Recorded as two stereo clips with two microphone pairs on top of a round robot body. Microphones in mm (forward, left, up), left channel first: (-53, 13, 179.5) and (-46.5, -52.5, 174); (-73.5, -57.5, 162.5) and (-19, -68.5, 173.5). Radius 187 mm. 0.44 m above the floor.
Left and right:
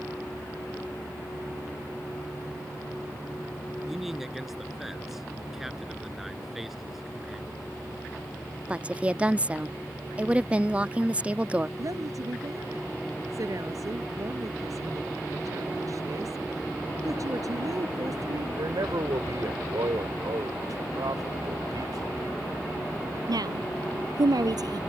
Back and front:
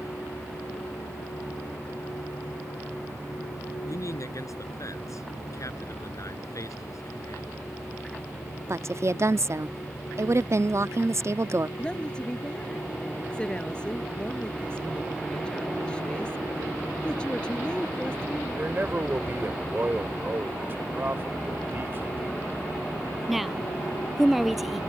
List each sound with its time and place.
3.9 s a man speaking: 170° right
8.7 s a woman speaking: 30° right
11.8 s a woman speaking: 120° right
18.6 s a man speaking: 65° right
23.3 s a woman speaking: 100° right